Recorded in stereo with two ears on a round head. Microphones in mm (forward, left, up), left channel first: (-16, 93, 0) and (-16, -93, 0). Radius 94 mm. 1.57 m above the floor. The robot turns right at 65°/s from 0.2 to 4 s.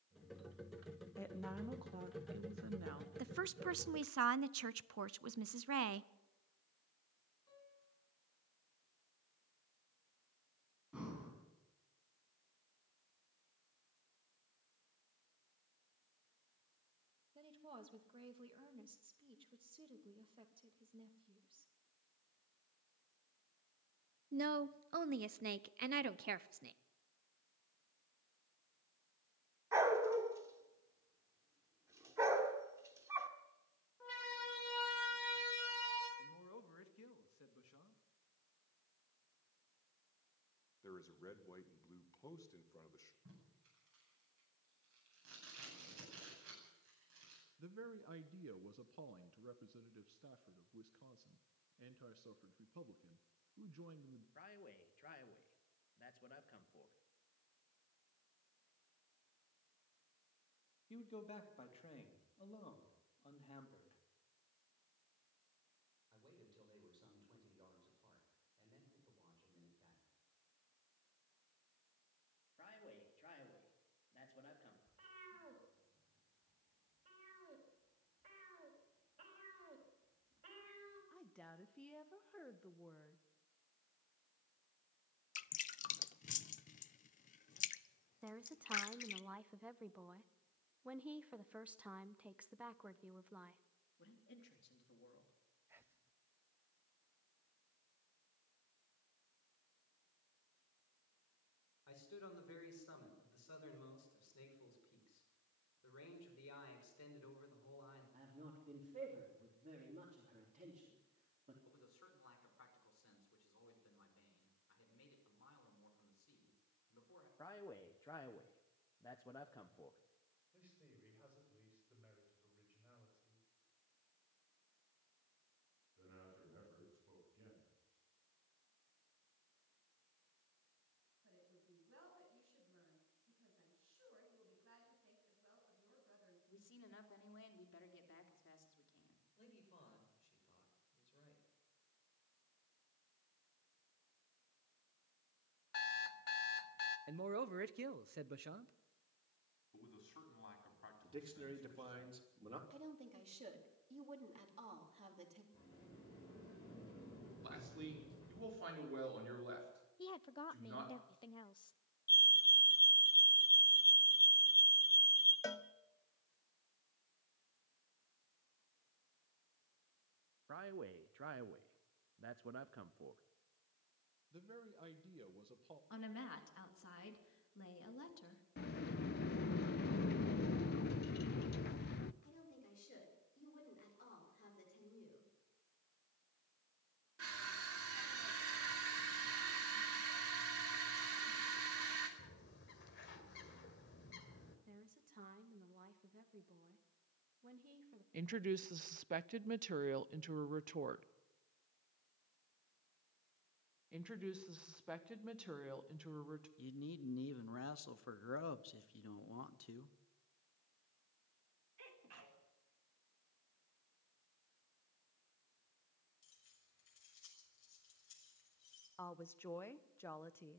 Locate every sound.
1.2 s a woman speaking: 165° left, 1.8 m; by 3.1 s 70° right, 1.8 m
3.2 s a woman speaking: 130° right, 0.6 m; by 6.1 s 80° right, 0.6 m
7.5 s a piano: 20° left (ahead or behind), 5.5 m
10.9 s breathing: 5° right (ahead or behind), 5 m
17.4 s a woman speaking: 25° right (ahead or behind), 2.5 m
24.3 s a woman speaking: 40° right (ahead or behind), 0.6 m
29.7 s a dog barking: 15° right (ahead or behind), 1.4 m
34.0 s a siren: 10° left (ahead or behind), 8 m; by 36.1 s 15° right (ahead or behind), 8 m
36.2 s a man speaking: 80° left, 1.9 m
40.8 s a man speaking: 15° left (ahead or behind), 1.9 m
43.2 s tape being pulled: 70° right (ahead or behind), 10 m
47.6 s a man speaking: 70° right (ahead or behind), 0.9 m
54.4 s a man speaking: 45° left (ahead or behind), 1.7 m
60.9 s a man speaking: 30° left (ahead or behind), 2.5 m
66.1 s a man speaking: 20° right (ahead or behind), 6 m
72.6 s a man speaking: 30° left (ahead or behind), 3.5 m
74.9 s a cat meowing: 40° right (ahead or behind), 5.5 m
81.1 s a woman speaking: 5° left (ahead or behind), 1.0 m
85.3 s dripping: 40° left (ahead or behind), 0.5 m
88.2 s a woman speaking: 5° right (ahead or behind), 1.0 m
94.0 s a man speaking: 55° left (ahead or behind), 4 m
95.7 s whispering: 10° right (ahead or behind), 0.6 m
101.9 s a man speaking: 75° left (ahead or behind), 5.5 m
108.1 s a man speaking: 40° right (ahead or behind), 4 m
111.7 s a man speaking: 70° left (ahead or behind), 6 m
117.4 s a man speaking: 15° left (ahead or behind), 1.2 m
120.5 s a man speaking: 5° right (ahead or behind), 9.5 m
126.0 s a man speaking: 70° right (ahead or behind), 8.5 m
131.2 s a woman speaking: 65° right (ahead or behind), 9.5 m
136.5 s a woman speaking: 65° left (ahead or behind), 3.5 m
139.4 s a man speaking: 35° left (ahead or behind), 7 m
145.7 s an alarm clock: 55° left (ahead or behind), 1.3 m
147.1 s a man speaking: 45° right (ahead or behind), 0.6 m
149.7 s a man speaking: 65° left (ahead or behind), 4 m
151.0 s a man speaking: 25° right (ahead or behind), 3 m
152.7 s a woman speaking: 35° right (ahead or behind), 3.5 m
155.5 s a sliding door: 20° left (ahead or behind), 7 m
157.4 s a man speaking: 55° right (ahead or behind), 5 m
160.0 s a woman speaking: 20° left (ahead or behind), 0.5 m
162.1 s a fire alarm: 20° left (ahead or behind), 2.5 m
165.4 s a cowbell: 15° left (ahead or behind), 0.7 m
170.5 s a man speaking: 65° right (ahead or behind), 0.5 m
174.3 s a man speaking: 25° right (ahead or behind), 1.7 m
175.9 s a woman speaking: 65° left (ahead or behind), 2.5 m
178.6 s a sliding door: 50° left (ahead or behind), 0.6 m
182.2 s a woman speaking: 40° left (ahead or behind), 5.5 m
187.2 s crushing: 75° right (ahead or behind), 3 m
192.2 s a bird: 55° left (ahead or behind), 2 m
194.7 s a woman speaking: 45° right (ahead or behind), 2 m
198.1 s a woman speaking: 40° right (ahead or behind), 0.6 m
203.9 s a woman speaking: 5° right (ahead or behind), 1.3 m
206.6 s a man speaking: 65° left (ahead or behind), 0.9 m
211.8 s a sneeze: 80° right, 3.5 m
216.2 s keys jangling: 65° left (ahead or behind), 6.5 m
219.0 s a woman speaking: 10° left (ahead or behind), 0.9 m